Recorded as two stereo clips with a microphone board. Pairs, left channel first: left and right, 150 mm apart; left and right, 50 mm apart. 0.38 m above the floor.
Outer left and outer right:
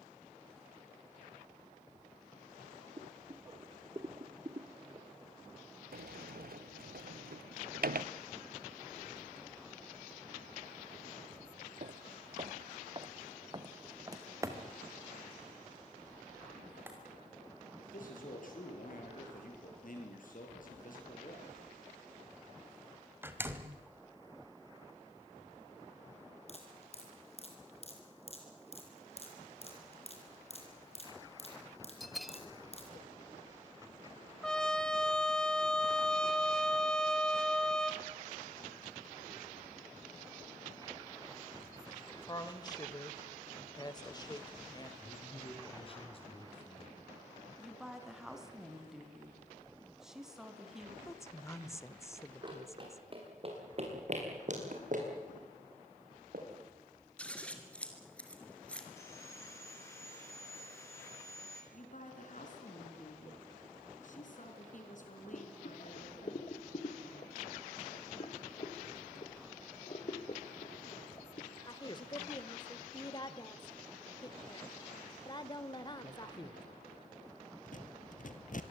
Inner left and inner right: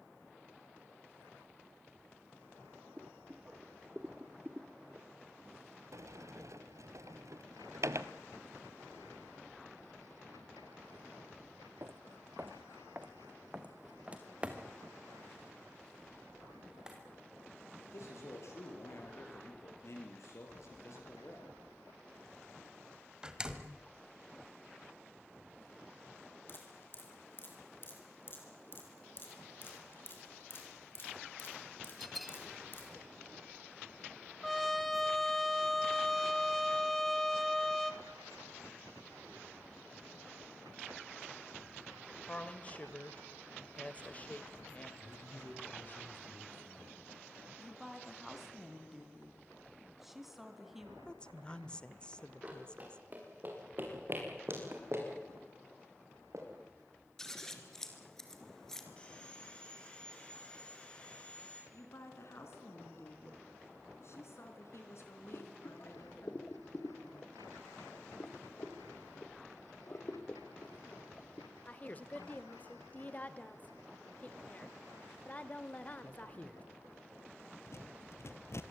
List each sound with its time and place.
3.0 s boiling: 30° right (ahead or behind), 0.8 m
5.9 s a sliding door: 85° right, 0.6 m
11.8 s footsteps: 60° right (ahead or behind), 0.9 m; by 17.0 s 15° right (ahead or behind), 4 m
17.8 s a man speaking: 65° left (ahead or behind), 6.5 m
23.2 s a door slam: 15° right (ahead or behind), 1.6 m
26.5 s dripping: 45° left (ahead or behind), 5 m
32.0 s a bell: centre (ahead or behind), 1.0 m
34.4 s a trumpet: 5° left (ahead or behind), 1.2 m
42.2 s a woman speaking: 25° left (ahead or behind), 1.4 m
45.0 s a man speaking: 40° left (ahead or behind), 5 m
47.6 s a woman speaking: 5° right (ahead or behind), 3 m
51.1 s a woman speaking: 20° left (ahead or behind), 0.8 m
52.4 s running footsteps: 30° right (ahead or behind), 7.5 m; by 56.5 s 80° right, 6.5 m
57.2 s scissors: 10° left (ahead or behind), 2.5 m
59.0 s sawing: 20° left (ahead or behind), 6 m
61.7 s a woman speaking: 60° left (ahead or behind), 4 m
65.3 s boiling: 45° left (ahead or behind), 1.2 m
71.7 s a woman speaking: 30° left (ahead or behind), 1.4 m
77.7 s a rattle: 60° left (ahead or behind), 1.6 m